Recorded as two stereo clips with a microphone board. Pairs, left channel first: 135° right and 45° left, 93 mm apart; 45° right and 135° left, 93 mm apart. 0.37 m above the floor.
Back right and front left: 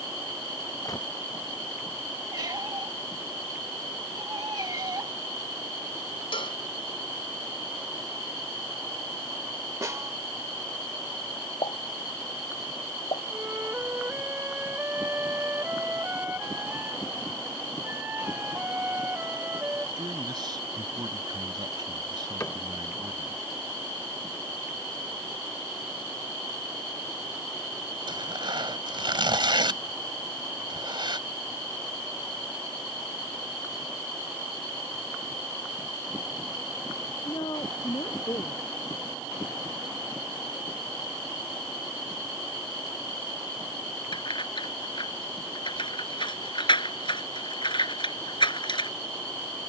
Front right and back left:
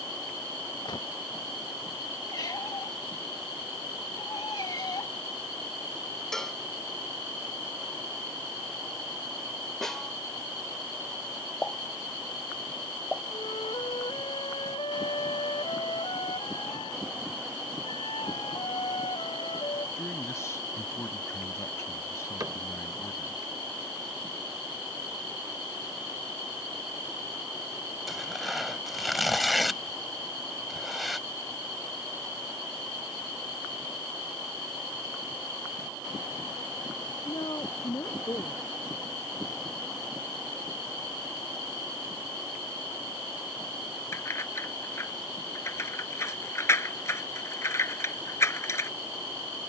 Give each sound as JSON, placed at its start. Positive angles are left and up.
{"t": 0.8, "sound": "a gunshot", "azimuth_deg": -85}
{"t": 2.3, "sound": "a squeak", "azimuth_deg": 0}
{"t": 6.3, "sound": "a cowbell", "azimuth_deg": -130}
{"t": 9.8, "sound": "a snare drum", "azimuth_deg": 40}
{"t": 11.6, "sound": "a pop", "azimuth_deg": -125}
{"t": 13.3, "sound": "a flute", "azimuth_deg": -25}
{"t": 20.0, "sound": "a man speaking", "azimuth_deg": 10}
{"t": 22.4, "sound": "a cupboard door", "azimuth_deg": 175}
{"t": 28.1, "sound": "tearing paper", "azimuth_deg": 45}
{"t": 37.2, "sound": "a woman speaking", "azimuth_deg": -90}
{"t": 44.1, "sound": "keys jangling", "azimuth_deg": -105}